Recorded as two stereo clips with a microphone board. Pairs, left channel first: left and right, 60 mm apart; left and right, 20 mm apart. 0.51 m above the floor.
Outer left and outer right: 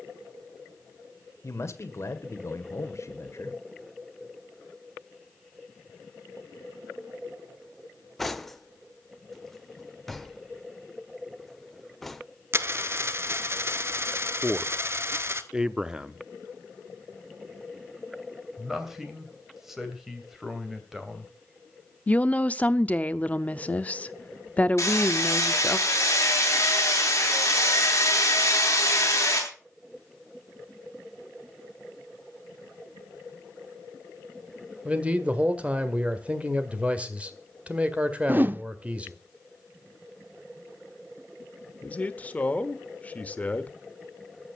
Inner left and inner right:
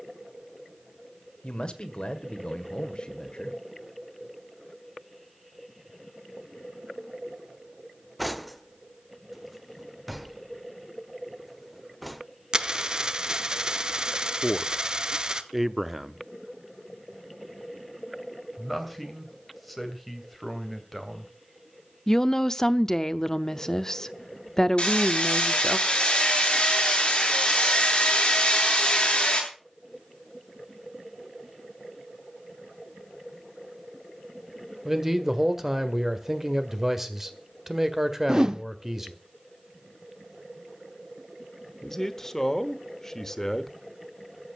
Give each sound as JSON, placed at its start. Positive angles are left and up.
{"t": 1.4, "sound": "a man speaking", "side_deg": 50, "distance_m": 1.8}
{"t": 8.2, "sound": "cutlery clinking", "side_deg": 0, "distance_m": 0.8}
{"t": 12.5, "sound": "a dropped coin", "side_deg": -40, "distance_m": 0.8}
{"t": 14.4, "sound": "a man speaking", "side_deg": -15, "distance_m": 0.6}
{"t": 18.6, "sound": "a man speaking", "side_deg": -5, "distance_m": 2.5}
{"t": 22.1, "sound": "a woman speaking", "side_deg": 25, "distance_m": 0.7}
{"t": 24.8, "sound": "hammering", "side_deg": 50, "distance_m": 7.5}
{"t": 34.9, "sound": "a man speaking", "side_deg": -20, "distance_m": 1.8}
{"t": 38.3, "sound": "a whoosh", "side_deg": -35, "distance_m": 0.5}
{"t": 41.8, "sound": "a man speaking", "side_deg": 20, "distance_m": 1.3}